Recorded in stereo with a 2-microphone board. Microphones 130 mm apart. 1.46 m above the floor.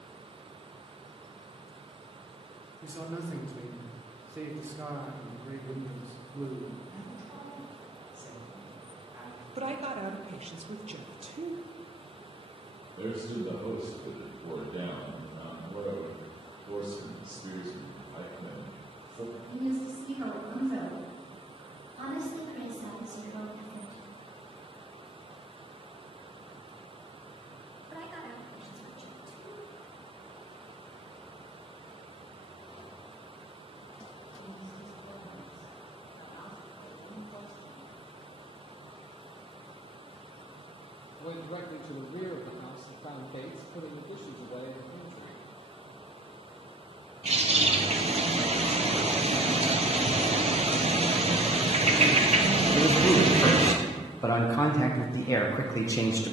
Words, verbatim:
We saw nothing clean, save the sky and the gray windows, blue. But I got out of patience with Jeff, too. There stood the host with it bore down on the mountain road, horsemen, spearsmen, pikemen, footmen. He was the speaker of Unville. Honestly, Chris, that was a real effort. But I got out of patience with Jeff, too. Went directly to the rear of the house and found Bates putting the dishes away in the pantry. It was rude at first, but on contact with the air quickly changed to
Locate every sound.
2.8 s a man speaking: 20° right (ahead or behind), 1.0 m
6.9 s a woman speaking: 15° right (ahead or behind), 1.5 m
9.6 s a woman speaking: 60° right (ahead or behind), 0.6 m
13.0 s a man speaking: 45° right (ahead or behind), 1.1 m
19.3 s a woman speaking: 45° right (ahead or behind), 1.6 m
22.0 s a woman speaking: 80° right, 1.6 m
27.9 s a woman speaking: 5° right (ahead or behind), 1.2 m
34.4 s a woman speaking: 35° left (ahead or behind), 1.4 m
41.2 s a man speaking: 55° left (ahead or behind), 0.5 m
47.2 s a bird: 60° right (ahead or behind), 0.5 m
52.7 s a man speaking: 25° left (ahead or behind), 0.6 m